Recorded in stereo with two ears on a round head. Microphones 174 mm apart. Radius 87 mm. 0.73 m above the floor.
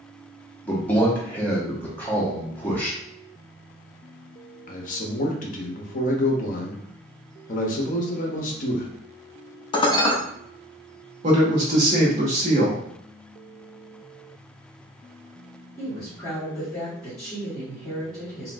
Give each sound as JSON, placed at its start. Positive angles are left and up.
{"t": 0.7, "sound": "a man speaking", "side_deg": 10, "distance_m": 0.8}
{"t": 4.7, "sound": "a man speaking", "side_deg": 45, "distance_m": 0.7}
{"t": 9.7, "sound": "dishes clattering", "side_deg": 25, "distance_m": 0.6}
{"t": 11.2, "sound": "a woman speaking", "side_deg": -40, "distance_m": 1.2}
{"t": 15.8, "sound": "a woman speaking", "side_deg": 5, "distance_m": 1.5}